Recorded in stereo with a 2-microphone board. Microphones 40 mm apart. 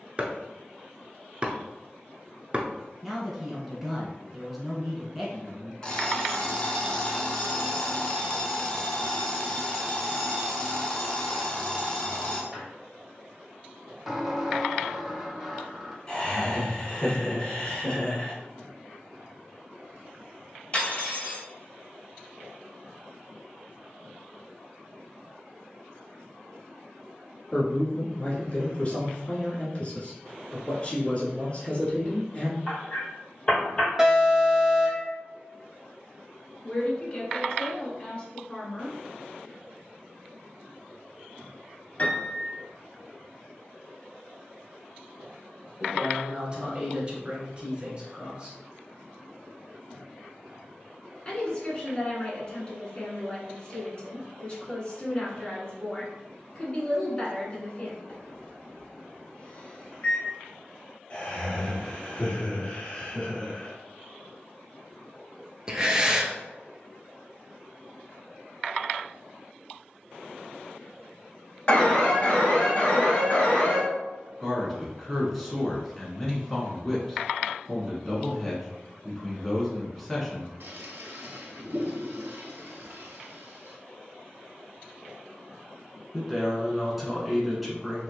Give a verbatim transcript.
Now that he owned a gun, there was no need of begging him. Her movement might have been for some finer emphasis of what she was at once hesitating and... Where did you get that tail? Asked the farmer. The dad went out to Ada to bring tea things across. Any description that I might attempt of the family life in Steventon, which closed soon after I was born, could be little better than the family. Guards with curved swords and many thonged whips formed a double hedge between those in the procession The dad went out to Ada to bring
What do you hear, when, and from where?
0.2 s chopping: 30° right (ahead or behind), 0.6 m
3.0 s a man speaking: 5° right (ahead or behind), 1.2 m
5.8 s an alarm clock: 25° left (ahead or behind), 0.8 m
12.5 s a squeak: 5° right (ahead or behind), 0.6 m
16.1 s laughter: 25° left (ahead or behind), 1.2 m
20.7 s cutlery clinking: 35° left (ahead or behind), 1.8 m
27.5 s a man speaking: 30° left (ahead or behind), 1.6 m
32.7 s hammering: 25° left (ahead or behind), 1.4 m
34.0 s an alarm: 15° right (ahead or behind), 1.1 m
36.6 s a woman speaking: 25° left (ahead or behind), 1.1 m
42.0 s a piano: 35° left (ahead or behind), 1.9 m
45.8 s a man speaking: 25° right (ahead or behind), 1.5 m
51.2 s a woman speaking: 25° left (ahead or behind), 1.4 m
58.1 s a microwave: 30° left (ahead or behind), 1.0 m
61.1 s laughter: 30° left (ahead or behind), 1.6 m
65.7 s breathing: 20° right (ahead or behind), 0.6 m
71.7 s an alarm: 35° left (ahead or behind), 1.1 m
74.4 s a man speaking: 5° left (ahead or behind), 1.1 m
80.6 s a toilet flushing: 65° right (ahead or behind), 0.7 m
86.1 s a man speaking: 5° right (ahead or behind), 1.3 m